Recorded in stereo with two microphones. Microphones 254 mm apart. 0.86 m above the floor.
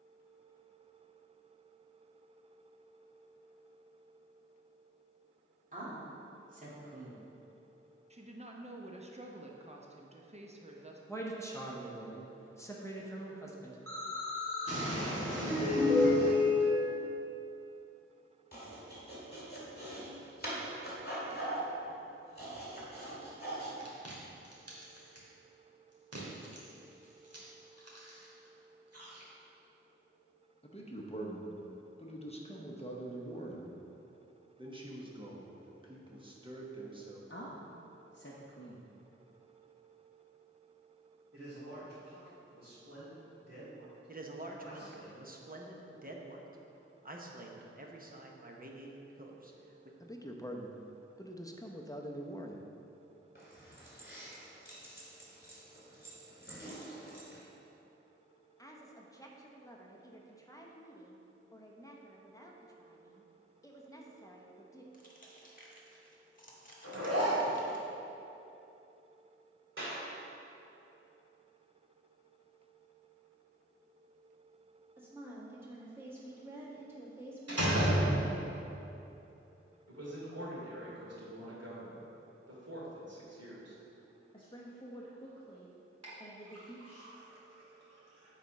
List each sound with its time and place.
5.7 s a woman speaking: 30° right (ahead or behind), 2 m
8.1 s a woman speaking: 25° right (ahead or behind), 0.6 m
11.1 s a man speaking: 10° left (ahead or behind), 0.9 m
13.9 s an explosion: 65° right (ahead or behind), 2.0 m
15.3 s a ringtone: 40° right (ahead or behind), 2.5 m
18.5 s chopping: 40° left (ahead or behind), 1.7 m
23.8 s chewing: 70° right (ahead or behind), 1.6 m
30.6 s a man speaking: 25° left (ahead or behind), 0.8 m
34.6 s a man speaking: 20° right (ahead or behind), 1.2 m
37.3 s a woman speaking: 50° left (ahead or behind), 0.7 m
41.3 s a man speaking: 70° right (ahead or behind), 2 m
44.1 s a man speaking: 35° right (ahead or behind), 0.8 m
50.0 s a man speaking: 15° left (ahead or behind), 0.5 m
53.4 s keys jangling: 40° left (ahead or behind), 2 m
58.6 s a woman speaking: 15° left (ahead or behind), 0.8 m
64.9 s crushing: 35° left (ahead or behind), 1.2 m
66.8 s a zipper: 75° right (ahead or behind), 1.5 m
69.8 s a clap: 55° right (ahead or behind), 2.5 m
75.0 s a woman speaking: 10° right (ahead or behind), 1.7 m
77.5 s a door slam: 75° right (ahead or behind), 2 m
79.9 s a man speaking: 80° right, 2.5 m
84.3 s a woman speaking: 20° left (ahead or behind), 0.8 m
86.0 s a clink: 80° right, 2.5 m